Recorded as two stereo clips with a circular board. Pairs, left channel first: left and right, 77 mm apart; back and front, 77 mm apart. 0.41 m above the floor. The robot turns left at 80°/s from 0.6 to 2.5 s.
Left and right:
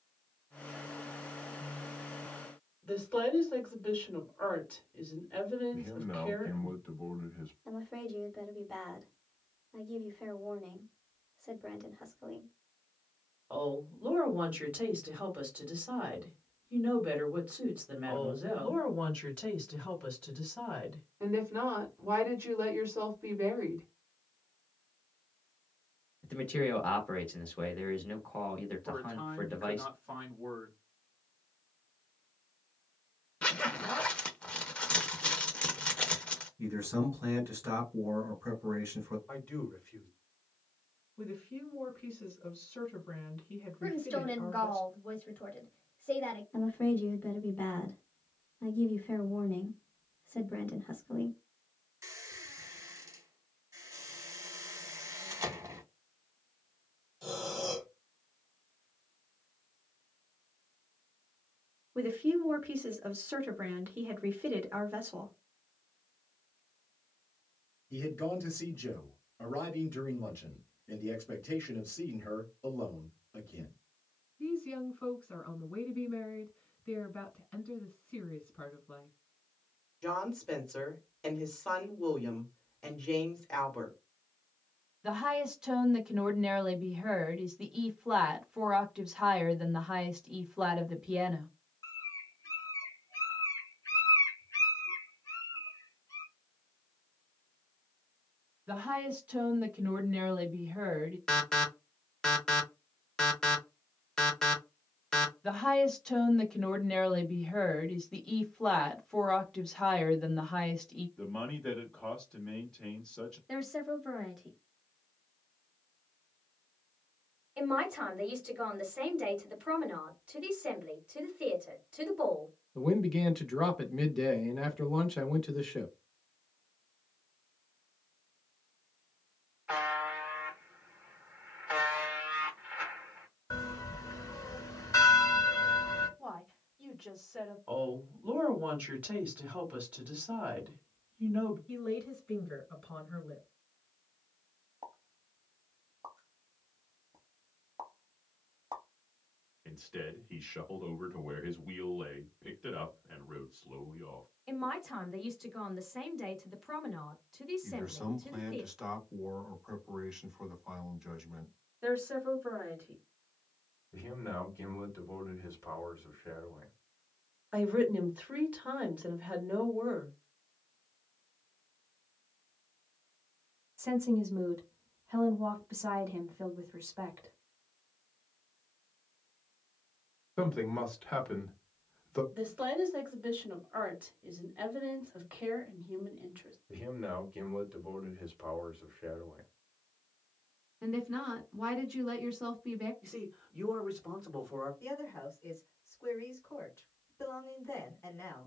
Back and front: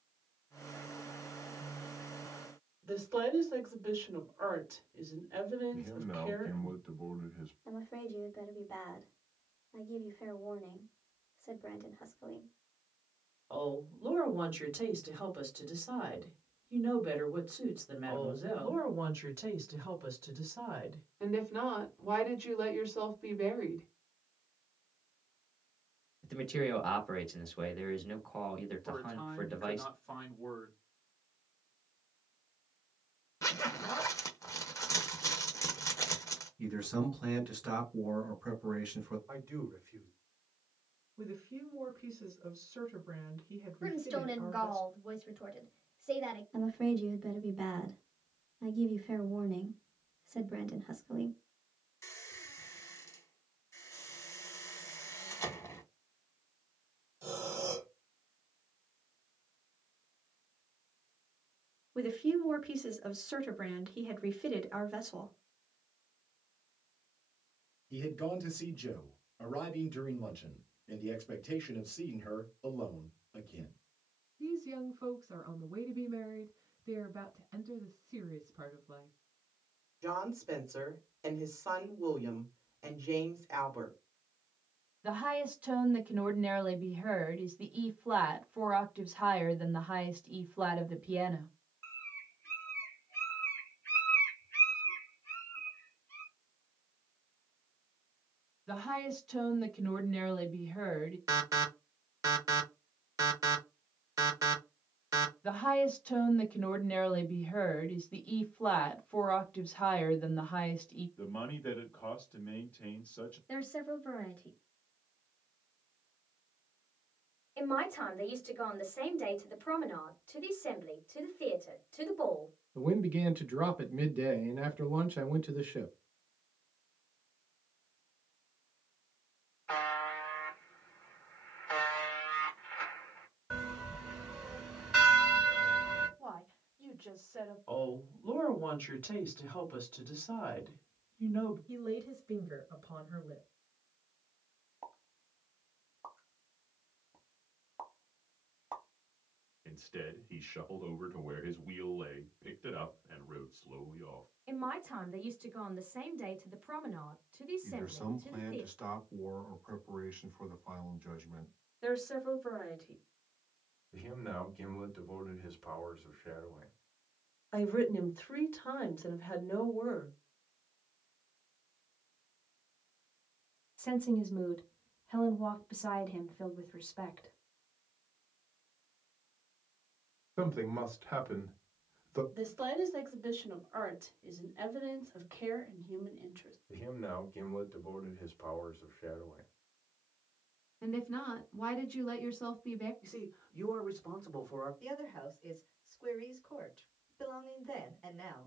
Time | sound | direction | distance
2.8 | a woman speaking | 30° left | 1.5 m
5.7 | a man speaking | 60° left | 1.0 m
7.7 | a woman speaking | straight behind | 1.2 m
13.5 | a woman speaking | 40° right | 1.4 m
18.1 | a woman speaking | 25° left | 1.7 m
21.2 | a woman speaking | 75° right | 1.2 m
26.2 | a man speaking | 115° left | 0.9 m
28.9 | a man speaking | 115° right | 1.4 m
33.4 | a zipper | 160° left | 0.5 m
36.6 | a man speaking | 70° right | 1.7 m
39.3 | a man speaking | 25° left | 1.5 m
41.2 | a woman speaking | 20° left | 1.7 m
43.8 | a woman speaking | 65° left | 1.0 m
46.5 | a woman speaking | 80° left | 0.8 m
52.0 | a squeak | 130° right | 0.5 m
57.2 | breathing | straight ahead | 1.1 m
62.0 | a woman speaking | 75° right | 0.8 m
67.9 | a man speaking | 120° left | 1.5 m
74.4 | a woman speaking | 20° left | 1.6 m
80.0 | a woman speaking | 15° left | 1.4 m
85.0 | a woman speaking | 30° right | 0.7 m
91.8 | a bird | 125° left | 0.9 m
98.7 | a woman speaking | 95° right | 0.8 m
101.3 | an alarm | 10° left | 0.8 m
105.4 | a woman speaking | 160° left | 0.7 m
111.2 | a man speaking | 165° left | 0.8 m
113.5 | a woman speaking | 175° right | 0.9 m
117.6 | a man speaking | 150° right | 1.2 m
122.8 | a man speaking | 10° left | 0.7 m
129.7 | a buzzer | 130° right | 1.0 m
133.5 | a bell | 85° left | 1.2 m
136.2 | a woman speaking | straight ahead | 1.3 m
137.7 | a woman speaking | 140° right | 1.3 m
141.7 | a woman speaking | 15° left | 1.5 m
144.8 | a pop | 65° right | 0.6 m
149.7 | a man speaking | 5° right | 1.1 m
154.5 | a man speaking | 5° right | 0.7 m
157.6 | a man speaking | 25° right | 0.8 m
161.8 | a woman speaking | 85° right | 1.5 m
163.9 | a man speaking | 95° left | 1.7 m
167.5 | a woman speaking | 145° right | 1.0 m
173.8 | a woman speaking | 120° right | 1.0 m
180.4 | a man speaking | 20° left | 1.0 m
182.3 | a woman speaking | 35° right | 1.2 m
186.7 | a man speaking | 160° right | 1.1 m
190.8 | a woman speaking | 155° right | 0.8 m
193.0 | a man speaking | 155° right | 1.4 m
194.8 | a woman speaking | 110° left | 1.7 m